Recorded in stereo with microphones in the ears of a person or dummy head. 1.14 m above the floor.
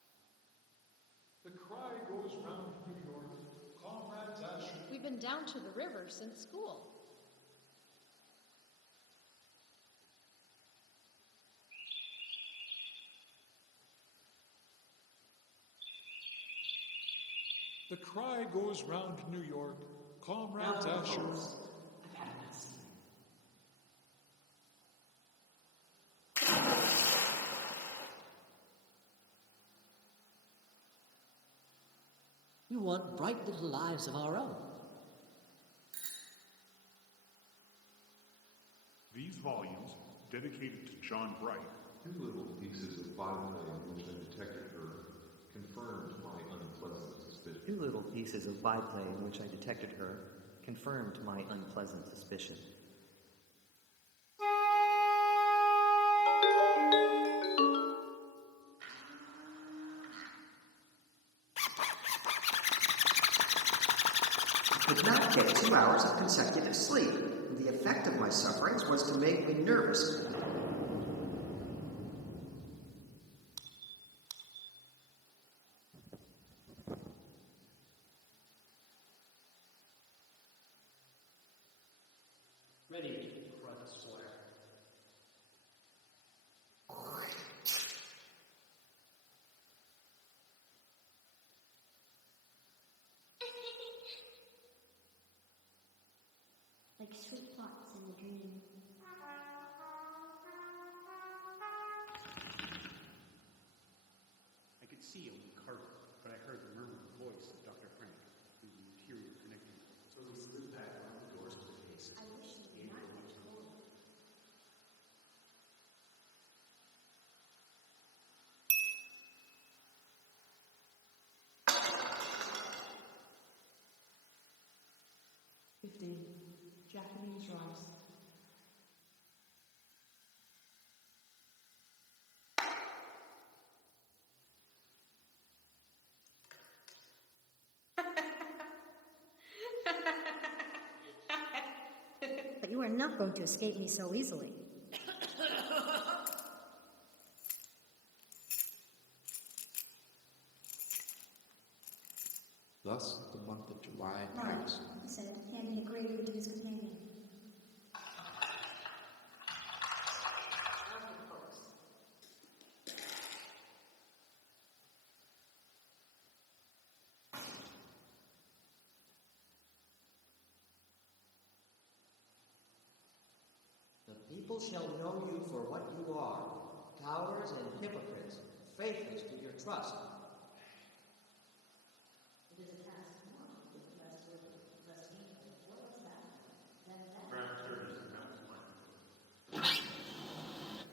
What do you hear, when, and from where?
1.4 s a man speaking: 10° right (ahead or behind), 3 m; by 4.8 s 5° right (ahead or behind), 5.5 m
4.9 s a woman speaking: 30° left (ahead or behind), 0.7 m
11.7 s a bird: 15° right (ahead or behind), 3 m
17.9 s a man speaking: 35° left (ahead or behind), 0.8 m
20.6 s a woman speaking: 35° right (ahead or behind), 3.5 m
26.4 s a splash: 10° left (ahead or behind), 1.3 m
32.7 s a man speaking: 30° right (ahead or behind), 0.7 m
35.9 s a bicycle bell: 70° right (ahead or behind), 3 m
39.1 s a man speaking: 55° left (ahead or behind), 1.0 m
42.0 s a man speaking: 5° right (ahead or behind), 1.5 m
47.7 s a man speaking: 35° right (ahead or behind), 0.8 m
54.4 s a flute: centre (ahead or behind), 1.9 m
56.3 s a ringtone: 35° left (ahead or behind), 0.6 m
58.8 s a blender: 70° right (ahead or behind), 2 m
61.6 s a zipper: 40° left (ahead or behind), 0.5 m
64.7 s a man speaking: 80° right, 1.6 m
70.2 s an explosion: 15° right (ahead or behind), 3.5 m
73.6 s a squeak: 25° right (ahead or behind), 0.8 m
75.9 s breathing: 15° right (ahead or behind), 0.5 m
82.9 s a man speaking: 45° left (ahead or behind), 2 m
86.9 s throat clearing: 15° right (ahead or behind), 1.0 m
93.4 s a giggle: 5° left (ahead or behind), 3 m
97.0 s a woman speaking: 50° right (ahead or behind), 0.9 m
99.0 s a trumpet: 15° right (ahead or behind), 3.5 m
102.1 s a squeak: 10° left (ahead or behind), 1.4 m
104.8 s a man speaking: 45° right (ahead or behind), 1.0 m
110.1 s a man speaking: 60° left (ahead or behind), 3.5 m
112.2 s a woman speaking: 55° right (ahead or behind), 2.5 m
118.7 s a bell: 35° right (ahead or behind), 0.9 m
121.7 s breaking glass: 70° right (ahead or behind), 1.9 m
125.8 s a woman speaking: 55° left (ahead or behind), 1.2 m
132.6 s a clap: centre (ahead or behind), 2.0 m
136.3 s crushing: 80° left, 3 m
138.0 s laughter: 10° right (ahead or behind), 1.9 m
142.6 s a woman speaking: 15° right (ahead or behind), 0.8 m
144.9 s a cough: 40° right (ahead or behind), 1.0 m
146.3 s keys jangling: 50° left (ahead or behind), 0.6 m
152.8 s a man speaking: 40° left (ahead or behind), 1.1 m
154.3 s a woman speaking: 20° right (ahead or behind), 3 m
157.9 s typing on a keyboard: 30° left (ahead or behind), 2.5 m
160.8 s a woman speaking: 5° left (ahead or behind), 4.5 m
162.2 s a pop: 50° left (ahead or behind), 3 m
167.3 s a gunshot: 10° right (ahead or behind), 2.5 m
174.1 s a man speaking: 25° left (ahead or behind), 1.7 m
180.5 s whispering: 55° left (ahead or behind), 3.5 m
182.5 s a woman speaking: 55° right (ahead or behind), 3 m
187.3 s a man speaking: 45° right (ahead or behind), 4.5 m
189.5 s a sliding door: 5° right (ahead or behind), 0.7 m